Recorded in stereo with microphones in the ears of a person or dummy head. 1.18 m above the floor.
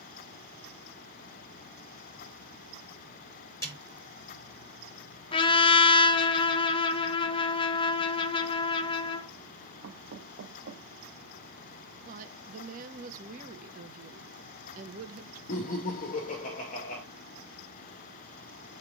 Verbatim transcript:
the man was weary of you and would have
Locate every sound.
3.6 s a snare drum: 15° left (ahead or behind), 6 m
5.3 s a trumpet: 25° left (ahead or behind), 0.7 m
9.8 s knocking: 65° right (ahead or behind), 1.4 m
12.1 s a woman speaking: 45° right (ahead or behind), 1.1 m
15.5 s laughter: 35° left (ahead or behind), 1.7 m